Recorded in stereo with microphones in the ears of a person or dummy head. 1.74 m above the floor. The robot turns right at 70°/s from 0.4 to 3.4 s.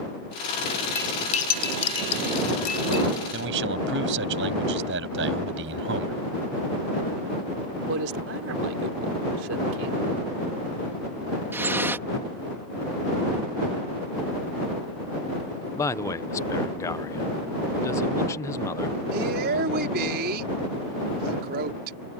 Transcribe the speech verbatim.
Then we shall approve such language as that of Diomede and Homer. What is the matter, my good lord? Said the king. By the way, Miss Berengaria, does he mention his mother? Here we be. I croaked.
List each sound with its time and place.
0.9 s cutlery clinking: 10° left (ahead or behind)
3.3 s a man speaking: 75° right (ahead or behind); by 6.2 s 70° right (ahead or behind)
7.9 s a man speaking: 85° right
11.5 s dripping: 20° right (ahead or behind)
15.7 s a man speaking: 15° left (ahead or behind)
19.1 s a woman speaking: 60° right (ahead or behind)